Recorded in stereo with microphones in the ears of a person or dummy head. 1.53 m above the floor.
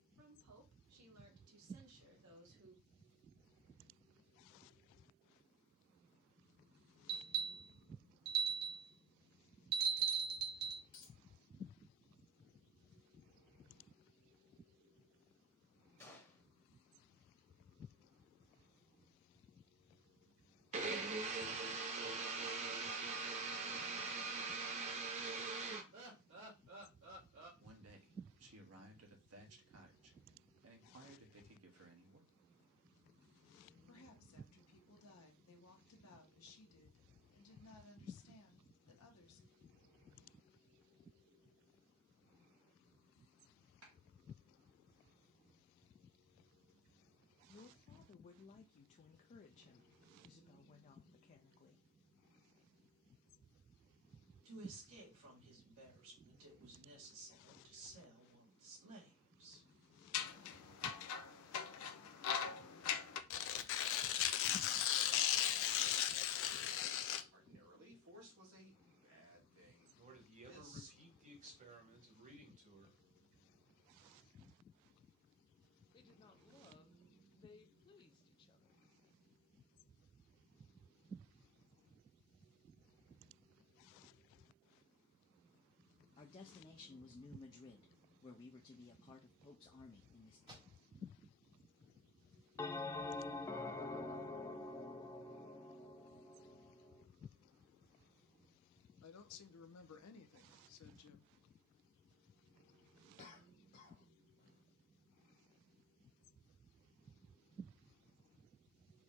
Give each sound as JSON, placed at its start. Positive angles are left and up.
{"t": 0.2, "sound": "a woman speaking", "side_deg": -75, "distance_m": 1.7}
{"t": 7.1, "sound": "a bell", "side_deg": -50, "distance_m": 0.9}
{"t": 10.9, "sound": "a dropped coin", "side_deg": 40, "distance_m": 1.6}
{"t": 16.0, "sound": "a gunshot", "side_deg": 15, "distance_m": 1.1}
{"t": 20.7, "sound": "a blender", "side_deg": -40, "distance_m": 0.9}
{"t": 25.9, "sound": "laughter", "side_deg": -65, "distance_m": 2.0}
{"t": 27.6, "sound": "a man speaking", "side_deg": -75, "distance_m": 1.2}
{"t": 33.9, "sound": "a woman speaking", "side_deg": 80, "distance_m": 1.3}
{"t": 43.8, "sound": "a clap", "side_deg": -85, "distance_m": 2.0}
{"t": 47.5, "sound": "a woman speaking", "side_deg": 40, "distance_m": 0.5}
{"t": 54.5, "sound": "a woman speaking", "side_deg": -75, "distance_m": 2.5}
{"t": 60.1, "sound": "scissors", "side_deg": 75, "distance_m": 0.7}
{"t": 63.3, "sound": "tearing paper", "side_deg": 65, "distance_m": 0.5}
{"t": 67.3, "sound": "a man speaking", "side_deg": -75, "distance_m": 1.7}
{"t": 69.9, "sound": "a man speaking", "side_deg": -40, "distance_m": 1.2}
{"t": 75.9, "sound": "a woman speaking", "side_deg": 25, "distance_m": 0.5}
{"t": 86.2, "sound": "a man speaking", "side_deg": 25, "distance_m": 0.6}
{"t": 90.5, "sound": "a microwave", "side_deg": -25, "distance_m": 0.7}
{"t": 92.6, "sound": "a bell", "side_deg": 15, "distance_m": 0.5}
{"t": 99.0, "sound": "a woman speaking", "side_deg": 85, "distance_m": 0.8}
{"t": 103.2, "sound": "a cough", "side_deg": 55, "distance_m": 1.8}